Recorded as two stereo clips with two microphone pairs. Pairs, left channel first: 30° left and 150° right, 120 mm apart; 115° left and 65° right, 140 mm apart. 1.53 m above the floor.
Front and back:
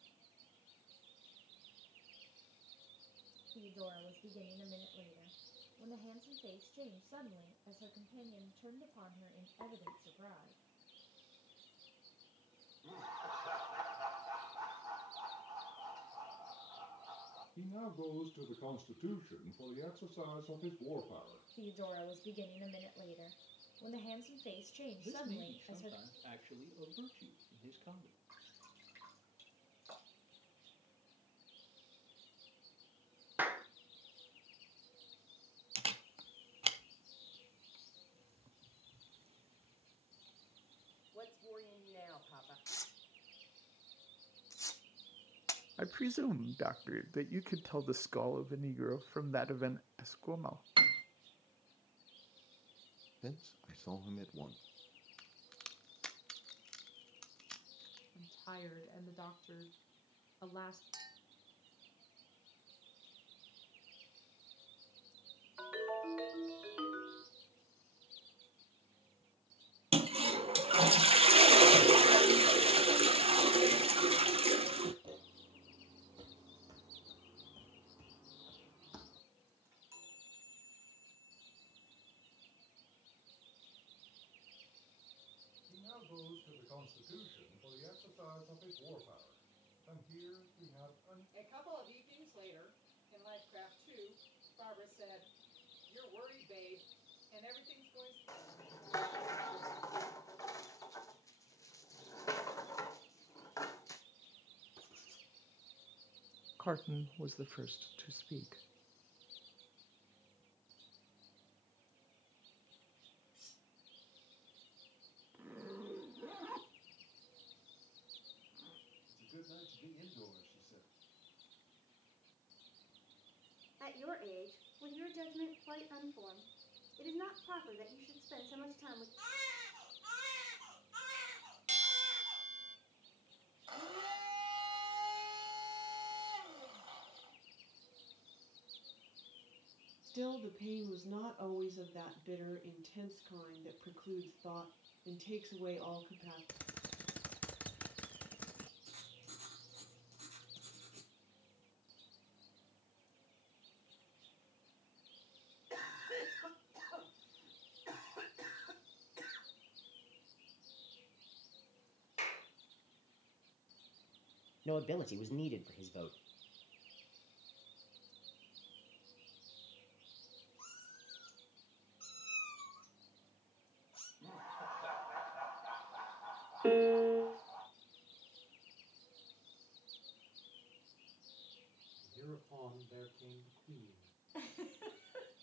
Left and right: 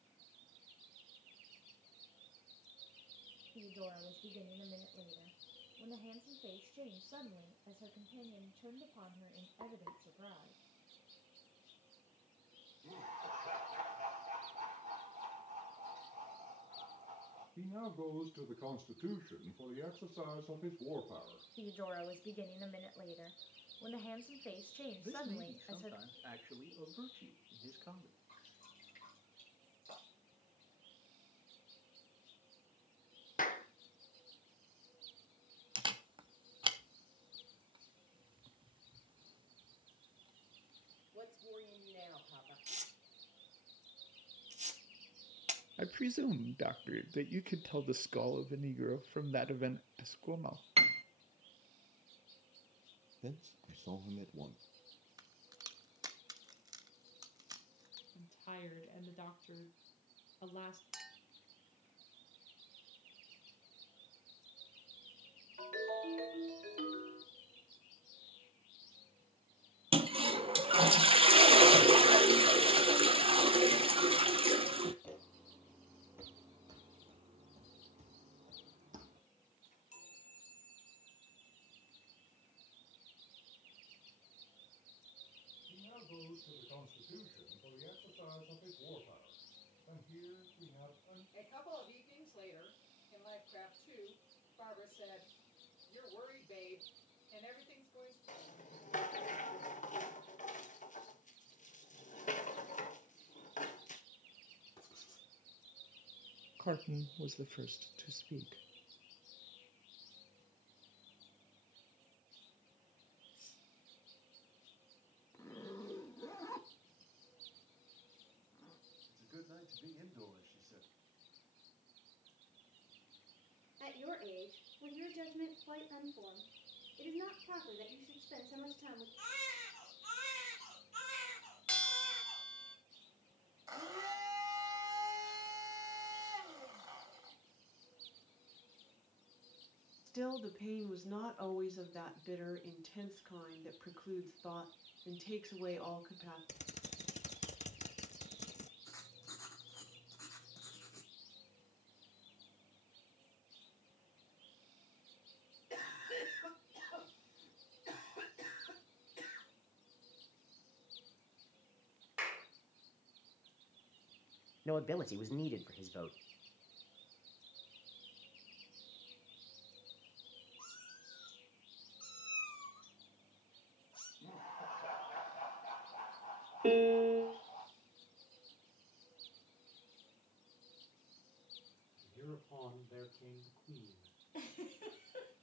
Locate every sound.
3.5 s a woman speaking: 110° right, 1.5 m
9.6 s frying: 15° right, 1.7 m
12.8 s laughter: 85° right, 3.5 m
17.6 s a man speaking: 10° left, 2.5 m
21.6 s a woman speaking: 40° left, 1.7 m
25.0 s a man speaking: 135° right, 1.8 m
28.3 s dripping: 145° left, 7 m
33.4 s a clap: 135° left, 1.0 m
35.8 s a camera shutter: 115° right, 0.8 m
41.1 s a woman speaking: 45° right, 3 m
42.7 s tearing paper: 35° right, 1.0 m
45.8 s a man speaking: 80° right, 0.6 m
50.8 s a piano: 105° right, 0.5 m
53.2 s a man speaking: 50° right, 0.6 m
55.2 s a crack: 50° right, 0.9 m
58.1 s a woman speaking: 85° left, 1.8 m
60.9 s a clink: 150° right, 0.7 m
65.6 s a ringtone: 70° right, 3.5 m
69.9 s a toilet flushing: 115° right, 0.7 m
75.0 s footsteps: 165° right, 2.5 m; by 79.2 s 65° right, 3.5 m
79.7 s a chime: 145° left, 4 m
85.7 s a man speaking: 130° left, 5 m
91.3 s a woman speaking: 165° left, 6 m
98.3 s a rattle: 90° left, 0.8 m
104.8 s writing: 170° left, 8 m
106.6 s a woman speaking: 75° right, 0.8 m
113.3 s cutlery clinking: 125° left, 4 m
115.3 s a zipper: 155° left, 0.9 m
119.1 s a man speaking: straight ahead, 3.5 m
123.8 s a woman speaking: 80° right, 3.5 m
129.2 s a baby crying: 155° left, 6 m
131.7 s a bell: 160° right, 1.3 m
133.7 s a blender: 120° right, 1.9 m
140.1 s a woman speaking: 160° right, 3 m
146.5 s typing on a keyboard: 105° left, 0.5 m
148.8 s writing: 175° right, 1.5 m
155.7 s a cough: 140° left, 7 m
162.2 s a clap: 15° left, 3.5 m
164.7 s a man speaking: 45° left, 1.4 m
170.6 s a cat meowing: 65° left, 2.0 m
174.2 s laughter: 130° left, 3 m
176.6 s a piano: 75° right, 1.2 m
182.0 s a man speaking: 170° left, 6 m
184.3 s a giggle: 105° left, 3 m